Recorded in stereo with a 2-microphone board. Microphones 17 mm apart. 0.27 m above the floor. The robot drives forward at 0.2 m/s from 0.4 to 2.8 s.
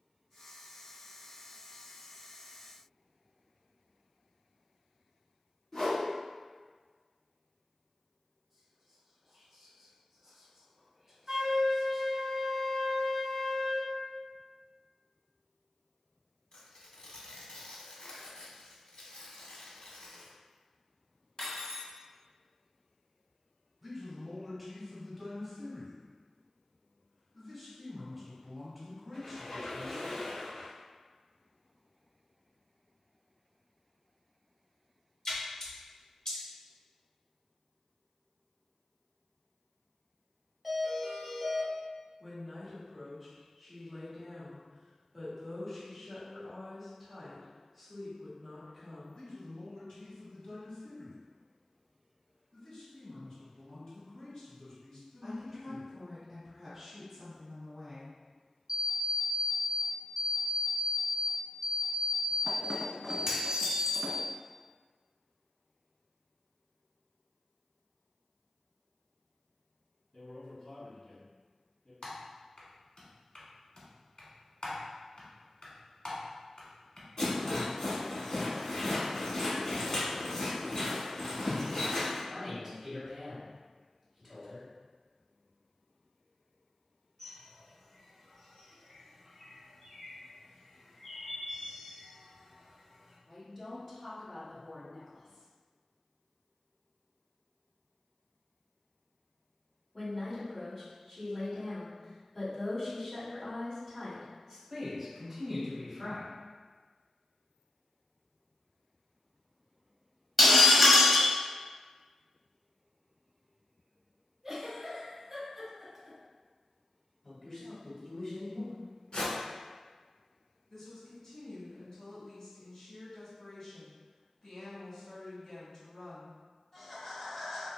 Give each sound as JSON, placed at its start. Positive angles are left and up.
{"t": 5.7, "sound": "a whoosh", "side_deg": 35, "distance_m": 1.2}
{"t": 8.5, "sound": "whispering", "side_deg": -25, "distance_m": 1.4}
{"t": 11.3, "sound": "a flute", "side_deg": -40, "distance_m": 1.3}
{"t": 16.5, "sound": "tearing paper", "side_deg": 60, "distance_m": 0.7}
{"t": 21.4, "sound": "cutlery clinking", "side_deg": 25, "distance_m": 0.8}
{"t": 23.8, "sound": "a man speaking", "side_deg": -5, "distance_m": 1.0}
{"t": 29.1, "sound": "a squeak", "side_deg": 50, "distance_m": 0.9}
{"t": 35.2, "sound": "a splash", "side_deg": 30, "distance_m": 0.6}
{"t": 40.6, "sound": "a doorbell", "side_deg": -5, "distance_m": 1.4}
{"t": 42.2, "sound": "a woman speaking", "side_deg": 0, "distance_m": 1.2}
{"t": 49.1, "sound": "a man speaking", "side_deg": 50, "distance_m": 1.8}
{"t": 55.2, "sound": "a woman speaking", "side_deg": -25, "distance_m": 1.5}
{"t": 58.7, "sound": "an alarm clock", "side_deg": -40, "distance_m": 0.9}
{"t": 63.3, "sound": "dishes clattering", "side_deg": -45, "distance_m": 0.8}
{"t": 70.1, "sound": "a man speaking", "side_deg": 45, "distance_m": 2.0}
{"t": 72.0, "sound": "typing on a keyboard", "side_deg": 50, "distance_m": 0.7}
{"t": 77.2, "sound": "a rattle", "side_deg": 35, "distance_m": 1.3}
{"t": 82.3, "sound": "a man speaking", "side_deg": 5, "distance_m": 1.7}
{"t": 87.2, "sound": "a bird", "side_deg": 20, "distance_m": 1.0}
{"t": 93.3, "sound": "a woman speaking", "side_deg": 10, "distance_m": 1.5}
{"t": 99.9, "sound": "a woman speaking", "side_deg": 25, "distance_m": 2.0}
{"t": 104.7, "sound": "a man speaking", "side_deg": -25, "distance_m": 1.4}
{"t": 110.4, "sound": "breaking glass", "side_deg": -5, "distance_m": 0.9}
{"t": 114.4, "sound": "a giggle", "side_deg": -30, "distance_m": 1.5}
{"t": 117.2, "sound": "a man speaking", "side_deg": 25, "distance_m": 1.9}
{"t": 119.1, "sound": "a whoosh", "side_deg": 65, "distance_m": 1.0}
{"t": 120.7, "sound": "a woman speaking", "side_deg": 35, "distance_m": 1.3}
{"t": 126.7, "sound": "laughter", "side_deg": 20, "distance_m": 1.7}